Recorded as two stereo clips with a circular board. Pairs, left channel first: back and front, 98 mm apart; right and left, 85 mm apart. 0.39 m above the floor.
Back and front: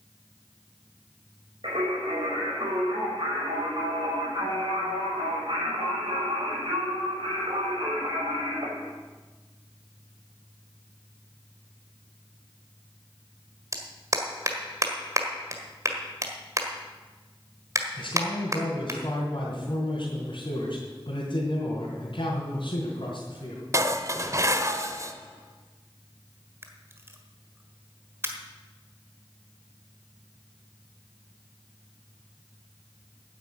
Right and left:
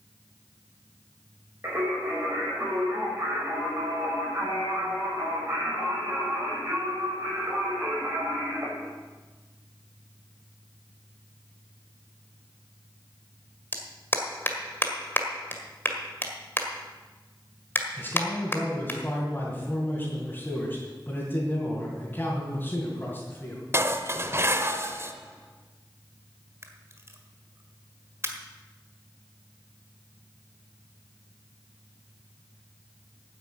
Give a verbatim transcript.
The stallion dog was fired by the foremost of the pursuers, but it did no harm, and Calhoun was soon across the field.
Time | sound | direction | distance
1.6 | singing | 30° left | 5.5 m
13.7 | a clap | 35° right | 1.6 m
18.0 | a man speaking | 155° right | 2.5 m
23.7 | dishes clattering | 45° left | 0.8 m
26.6 | a camera shutter | 50° left | 1.5 m